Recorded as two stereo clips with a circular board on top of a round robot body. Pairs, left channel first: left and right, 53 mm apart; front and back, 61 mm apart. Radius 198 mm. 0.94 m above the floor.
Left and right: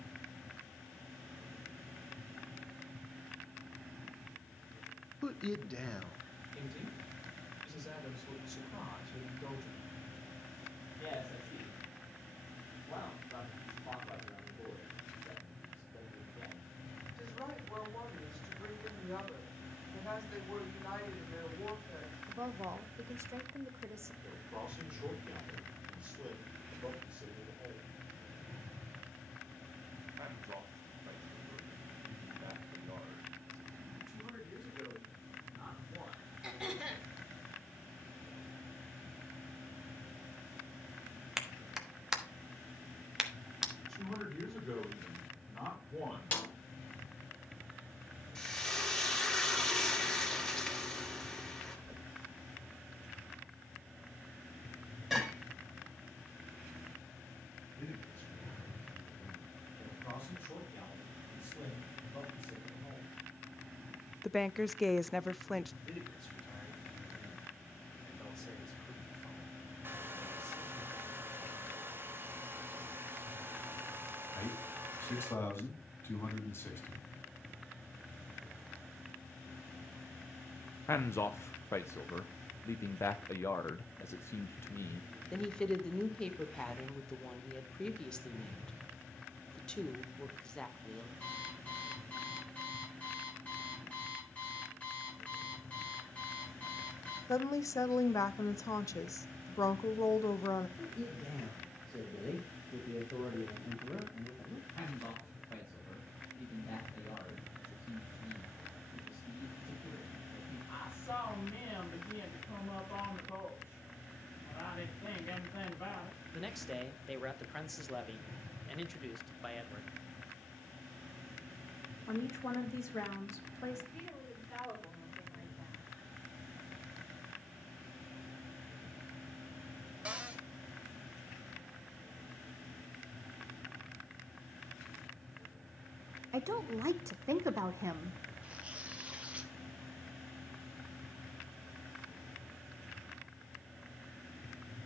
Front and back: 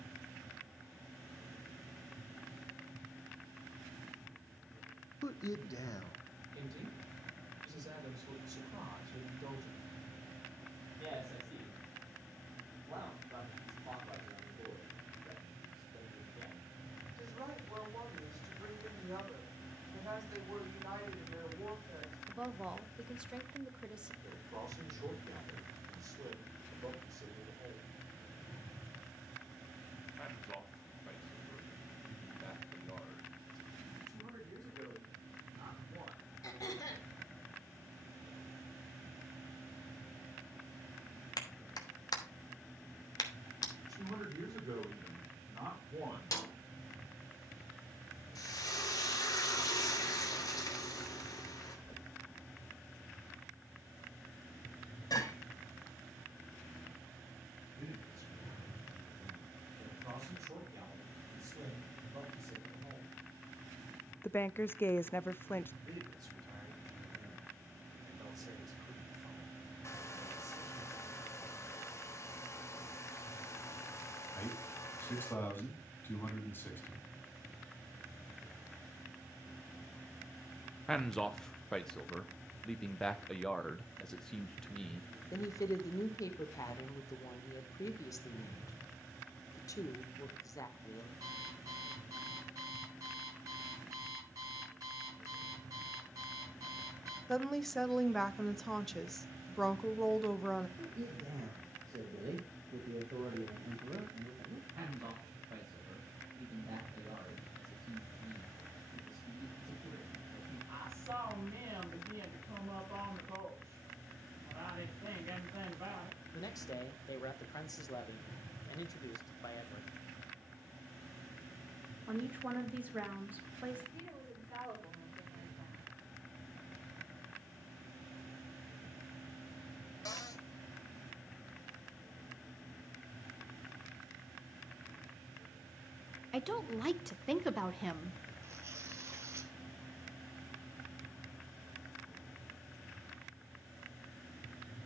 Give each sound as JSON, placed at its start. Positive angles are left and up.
{"t": 5.2, "sound": "a man speaking", "azimuth_deg": 15, "distance_m": 0.5}
{"t": 6.5, "sound": "a woman speaking", "azimuth_deg": 175, "distance_m": 4.0}
{"t": 11.0, "sound": "a man speaking", "azimuth_deg": 145, "distance_m": 3.5}
{"t": 17.2, "sound": "a woman speaking", "azimuth_deg": 165, "distance_m": 6.0}
{"t": 22.3, "sound": "a woman speaking", "azimuth_deg": -105, "distance_m": 1.0}
{"t": 24.2, "sound": "a man speaking", "azimuth_deg": -155, "distance_m": 3.5}
{"t": 30.2, "sound": "a man speaking", "azimuth_deg": -85, "distance_m": 2.5}
{"t": 34.1, "sound": "a man speaking", "azimuth_deg": -175, "distance_m": 3.5}
{"t": 36.4, "sound": "throat clearing", "azimuth_deg": -10, "distance_m": 2.5}
{"t": 41.4, "sound": "a clap", "azimuth_deg": -5, "distance_m": 1.2}
{"t": 43.9, "sound": "a man speaking", "azimuth_deg": 170, "distance_m": 5.5}
{"t": 46.3, "sound": "a snare drum", "azimuth_deg": 30, "distance_m": 1.6}
{"t": 48.4, "sound": "frying", "azimuth_deg": 10, "distance_m": 3.0}
{"t": 51.9, "sound": "knocking", "azimuth_deg": -5, "distance_m": 2.5}
{"t": 57.8, "sound": "a man speaking", "azimuth_deg": 150, "distance_m": 6.0}
{"t": 59.8, "sound": "a man speaking", "azimuth_deg": 140, "distance_m": 6.0}
{"t": 64.2, "sound": "a woman speaking", "azimuth_deg": 0, "distance_m": 0.5}
{"t": 65.8, "sound": "a man speaking", "azimuth_deg": 170, "distance_m": 4.5}
{"t": 69.8, "sound": "a hair dryer", "azimuth_deg": -40, "distance_m": 0.9}
{"t": 74.3, "sound": "a man speaking", "azimuth_deg": 55, "distance_m": 2.5}
{"t": 80.9, "sound": "a man speaking", "azimuth_deg": 80, "distance_m": 0.7}
{"t": 85.3, "sound": "a woman speaking", "azimuth_deg": 20, "distance_m": 1.4}
{"t": 91.2, "sound": "an alarm clock", "azimuth_deg": 155, "distance_m": 4.0}
{"t": 97.3, "sound": "a woman speaking", "azimuth_deg": 85, "distance_m": 0.7}
{"t": 100.8, "sound": "a man speaking", "azimuth_deg": 170, "distance_m": 2.0}
{"t": 104.8, "sound": "a man speaking", "azimuth_deg": 155, "distance_m": 5.5}
{"t": 110.7, "sound": "a woman speaking", "azimuth_deg": 135, "distance_m": 7.5}
{"t": 116.3, "sound": "a man speaking", "azimuth_deg": 5, "distance_m": 1.0}
{"t": 122.1, "sound": "a woman speaking", "azimuth_deg": 115, "distance_m": 1.5}
{"t": 123.9, "sound": "a woman speaking", "azimuth_deg": 165, "distance_m": 5.5}
{"t": 130.1, "sound": "a cupboard door", "azimuth_deg": -20, "distance_m": 0.8}
{"t": 136.3, "sound": "a woman speaking", "azimuth_deg": -90, "distance_m": 0.7}
{"t": 138.4, "sound": "tearing paper", "azimuth_deg": -150, "distance_m": 1.4}